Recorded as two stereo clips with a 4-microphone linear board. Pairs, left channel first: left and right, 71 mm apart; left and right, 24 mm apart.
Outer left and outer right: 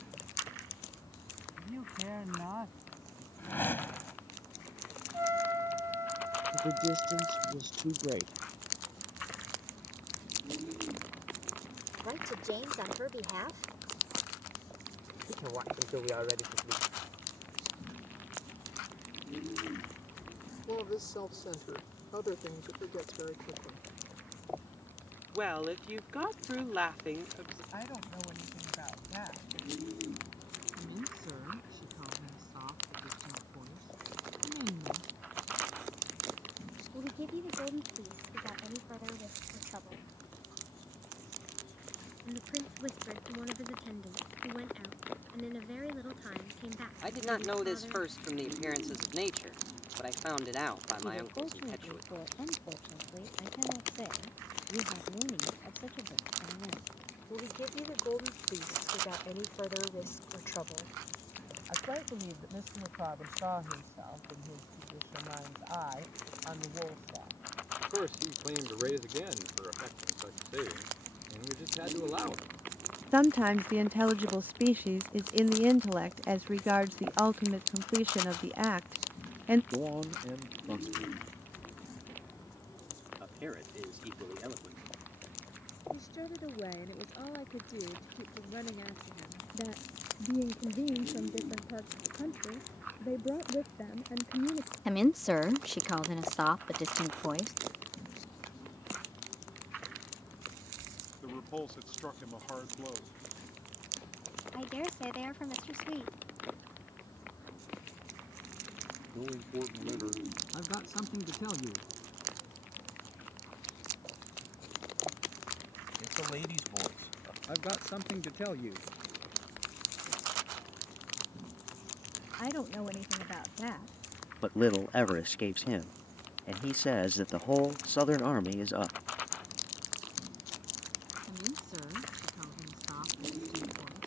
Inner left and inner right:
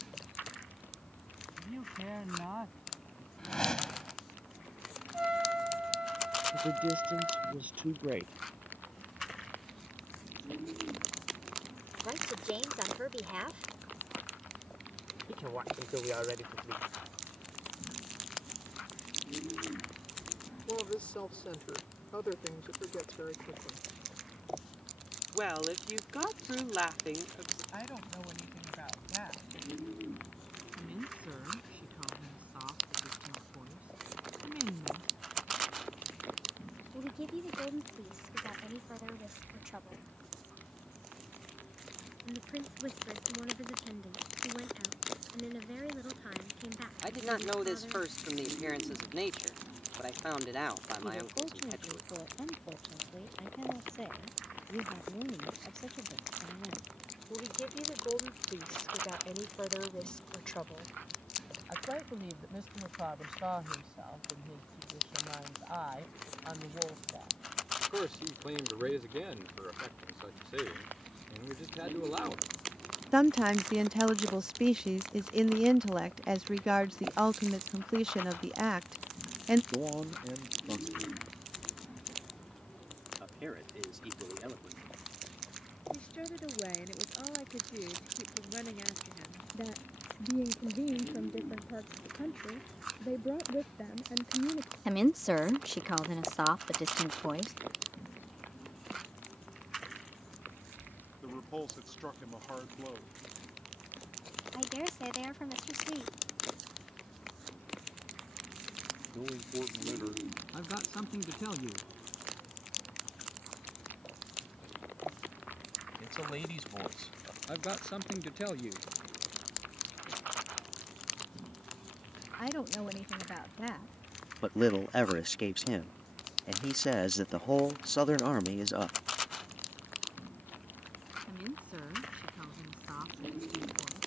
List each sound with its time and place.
1.6 s a man speaking: 30° right (ahead or behind)
3.4 s a whoosh: 30° left (ahead or behind)
5.1 s a trumpet: 45° right (ahead or behind)
6.5 s a woman speaking: 80° right
12.1 s a woman speaking: 55° right (ahead or behind)
15.3 s a man speaking: 55° right (ahead or behind)
20.7 s a woman speaking: 70° left (ahead or behind)
25.3 s a woman speaking: 15° right (ahead or behind)
27.7 s a woman speaking: 40° left (ahead or behind)
30.8 s a woman speaking: 75° right (ahead or behind)
36.9 s a woman speaking: 30° right (ahead or behind)
42.2 s a woman speaking: 5° right (ahead or behind)
47.0 s a man speaking: 5° left (ahead or behind)
51.0 s a woman speaking: 25° left (ahead or behind)
57.3 s a woman speaking: 40° left (ahead or behind)
61.7 s a woman speaking: 40° right (ahead or behind)
67.8 s a man speaking: 25° right (ahead or behind)
73.1 s a woman speaking: 25° right (ahead or behind)
79.7 s a man speaking: 25° right (ahead or behind)
83.2 s a man speaking: 20° right (ahead or behind)
85.9 s a woman speaking: 55° left (ahead or behind)
89.5 s a woman speaking: 25° left (ahead or behind)
94.8 s a woman speaking: centre (ahead or behind)
101.2 s a man speaking: 15° left (ahead or behind)
104.5 s a woman speaking: 20° left (ahead or behind)
109.1 s a man speaking: 50° right (ahead or behind)
110.5 s a man speaking: 50° left (ahead or behind)
116.0 s a man speaking: 35° left (ahead or behind)
117.5 s a man speaking: 35° left (ahead or behind)
122.4 s a woman speaking: 30° left (ahead or behind)
124.4 s a man speaking: 20° left (ahead or behind)
131.3 s a woman speaking: 70° right (ahead or behind)